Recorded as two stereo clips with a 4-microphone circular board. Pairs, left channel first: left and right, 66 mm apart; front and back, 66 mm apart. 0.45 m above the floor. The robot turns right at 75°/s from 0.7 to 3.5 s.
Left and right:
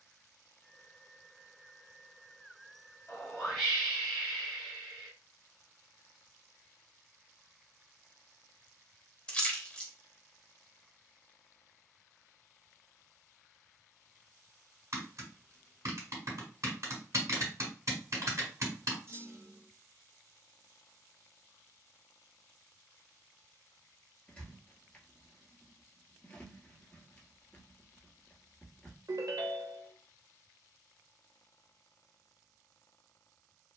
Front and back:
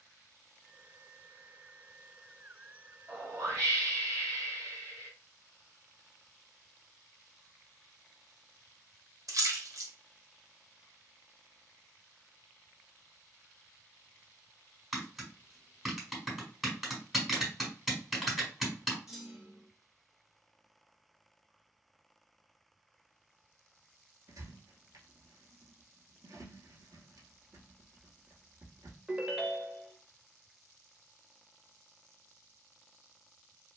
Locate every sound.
3.1 s a whoosh: 130° left, 2 m; by 5.1 s 160° left, 2 m
9.3 s a splash: 165° left, 0.7 m
14.9 s tapping: 90° right, 1.7 m
19.1 s a clunk: 100° right, 1.5 m
24.3 s a squeak: 160° left, 1.2 m
29.1 s a ringtone: 100° right, 0.6 m